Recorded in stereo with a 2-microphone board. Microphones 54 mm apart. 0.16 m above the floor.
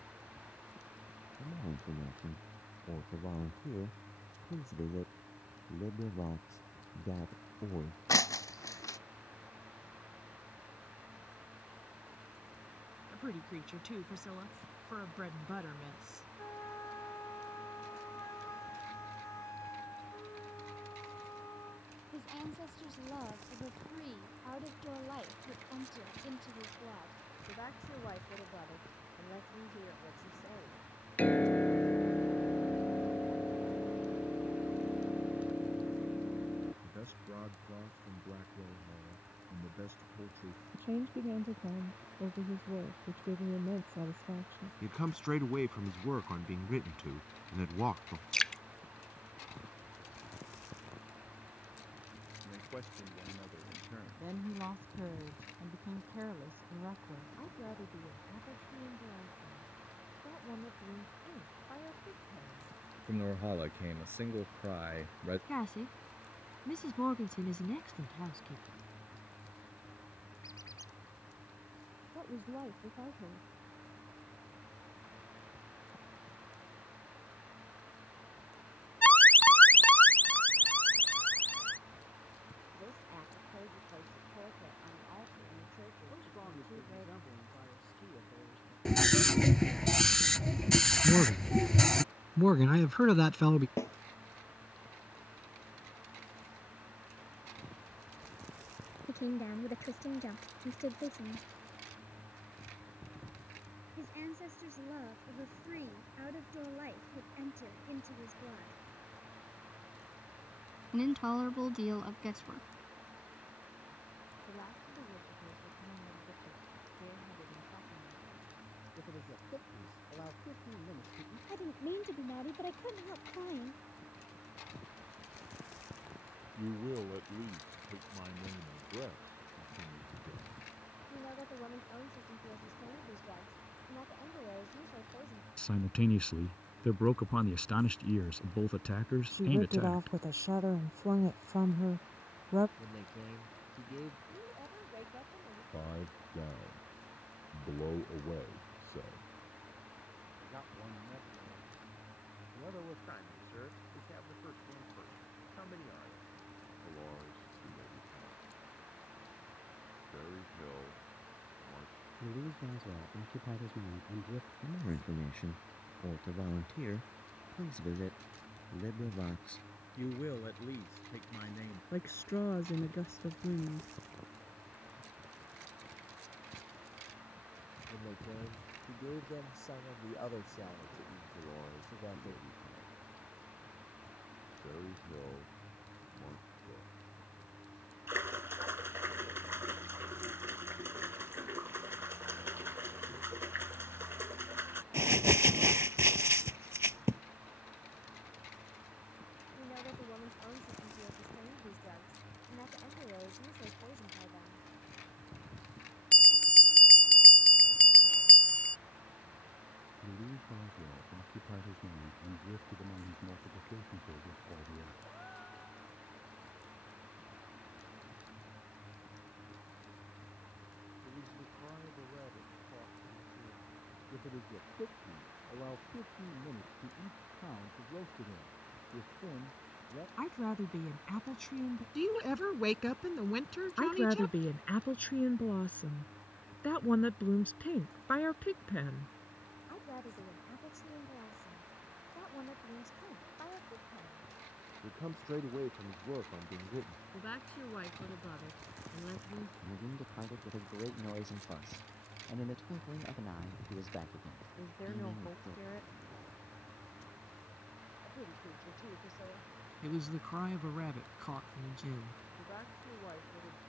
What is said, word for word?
Come on, Connection, or volunteer, please visit LibriVox dot org. A pretty creature, too, Priscilla, for a bread and butter miss. His ancestors' love of a free, out-of-door life had entered into his blood. Go back to your wife, little brother, and let me hear what you say. The best broadcloth from Blackwell Hall, and the best poultry. A change began to come over his work, which gave him immense satisfaction. He'd come straight away from his work on being written to, and had walked the and they questioned one another in turn. Then he lost courage and became careless and reckless. I'd rather be an apple tree in Bronson. That one that blooms pink by our pigpen. From Norhala came a single cry. Red Cassie, Missus Morganson is an excellent housekeeper. What was life without her? This act of code replaced a portrait on the altar in the churches. How strong is the resemblance I of Skia bears to... Morgan. Morgan, I have heard of that fellow be... He came down with a twisting jump and stood facing me. His ancestors' love of a free, out-of-door life had entered into his blood. An intolerable deal of guesswork. The last of the worshippers were coming out of the crypt, bareheaded and talking loudly. If it is your fifties, allow fifteen minutes to eat. I didn't mean to be naughty, but I couldn't help crying. You will at least take my name and bread, continued the guest. You know that the woman's own system feels the strain of these drugs, and that the embryo is usually poisoned. Simultaneously, there broke upon the astonished ears of both attackers she and attacked. She ripped it off with a shudder and flung it from her. Rub when they came, she gave... Do you ever wake up in the... Five down. Blow away, said. I got one messenger. The other was timely, sir. Let's have the first one first. How many are there? Alar's two eighty-five. Berry Hill, March. Louise Boswell occupied his mind and drift. For more information, or to volunteer, please visit LibriVox. You will at least take my name. Like straws in a gust of wind. When they came, he gave them some of the other salad to eat. Alar's so that they eighty-five. Berry Hill, March twelfth. We know that the woman's own system feels the strain of these drugs, and that the embryo is usually poisoned by them. Louise Boswell occupied his mind and drifted among his multiplication tables all the afternoon. It was the cry of a rabbit caught in a tree. If it is your fifties, allow fifteen minutes to each pound of roasted in. If thin, let... I'd rather be an apple tree in... Do you ever wake up in the winter, Johnny I'd rather Chuck? Be an apple tree in blossom. That one that blooms pink by our pig pen. I'd rather be an apple tree in blossom. That one that blooms pink by our pig pen. He'd come straight away from his work on being written. Go back to your wife, little brother, and let me... Nadine departed with a great noise and fuss, and in the twinkling of an eye, he was back again. Is there no hope, Spirit? A pretty creature, too, Priscilla. It was the cry of a rabbit caught in a gin. Go back to your wife, little...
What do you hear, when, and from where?
1.4 s a man speaking: 60° left (ahead or behind); by 8.0 s 50° left (ahead or behind)
8.1 s breaking glass: 75° left (ahead or behind)
13.1 s a woman speaking: 10° right (ahead or behind)
16.4 s a flute: 70° left (ahead or behind)
22.1 s a woman speaking: centre (ahead or behind)
27.5 s a woman speaking: 75° left (ahead or behind)
31.2 s a piano: 30° left (ahead or behind)
36.8 s a man speaking: 50° right (ahead or behind)
40.7 s a woman speaking: 40° right (ahead or behind)
44.8 s a man speaking: 15° right (ahead or behind)
48.3 s dripping: 10° left (ahead or behind)
52.4 s a man speaking: 5° left (ahead or behind)
54.2 s a woman speaking: 40° right (ahead or behind)
57.4 s a woman speaking: 25° left (ahead or behind)
63.1 s a man speaking: 45° right (ahead or behind)
65.5 s a woman speaking: 20° left (ahead or behind)
70.4 s a squeak: 75° left (ahead or behind)
72.2 s a woman speaking: 30° right (ahead or behind)
79.0 s an alarm: 30° left (ahead or behind)
82.7 s a woman speaking: 45° right (ahead or behind)
86.1 s a man speaking: 10° left (ahead or behind)
88.8 s a scream: 10° left (ahead or behind)
91.0 s a man speaking: 5° right (ahead or behind)
93.8 s a snare drum: 60° left (ahead or behind)
99.1 s a woman speaking: 60° left (ahead or behind)
104.0 s a woman speaking: 50° right (ahead or behind)
110.9 s a woman speaking: 10° right (ahead or behind)
114.5 s a woman speaking: 80° left
119.0 s a man speaking: 75° left (ahead or behind)
121.5 s a woman speaking: 50° left (ahead or behind)
126.6 s a man speaking: 55° right (ahead or behind)
131.1 s a woman speaking: 55° left (ahead or behind)
135.6 s a man speaking: 20° left (ahead or behind)
139.3 s a woman speaking: 65° right (ahead or behind)
142.8 s a man speaking: 5° right (ahead or behind)
144.3 s a woman speaking: 60° right (ahead or behind)
145.7 s a man speaking: 55° left (ahead or behind)
150.4 s a man speaking: 40° right (ahead or behind)
153.1 s a man speaking: 45° left (ahead or behind)
156.8 s a man speaking: 25° left (ahead or behind)
162.2 s a man speaking: 10° right (ahead or behind)
164.6 s a man speaking: 20° left (ahead or behind)
170.0 s a man speaking: 55° left (ahead or behind)
171.9 s a woman speaking: 55° left (ahead or behind)
177.9 s a man speaking: 65° left (ahead or behind)
181.3 s a man speaking: 85° left
188.1 s a splash: 50° right (ahead or behind)
194.9 s crumpling: 55° right (ahead or behind)
199.6 s a woman speaking: 40° left (ahead or behind)
206.1 s a bell: 25° left (ahead or behind)
210.0 s a man speaking: 15° right (ahead or behind)
215.0 s a gasp: 15° left (ahead or behind)
221.0 s a man speaking: 25° right (ahead or behind)
224.1 s a man speaking: 50° left (ahead or behind)
230.2 s a woman speaking: 10° left (ahead or behind)
231.9 s a woman speaking: centre (ahead or behind)
233.8 s a woman speaking: 30° left (ahead or behind)
239.7 s a woman speaking: 70° left (ahead or behind)
244.8 s a man speaking: 75° right (ahead or behind)
247.1 s a woman speaking: 25° left (ahead or behind)
249.6 s a man speaking: 5° left (ahead or behind)
254.6 s a woman speaking: 45° left (ahead or behind)
258.0 s a woman speaking: 80° left
259.8 s a man speaking: 10° right (ahead or behind)
262.4 s a woman speaking: 65° left (ahead or behind)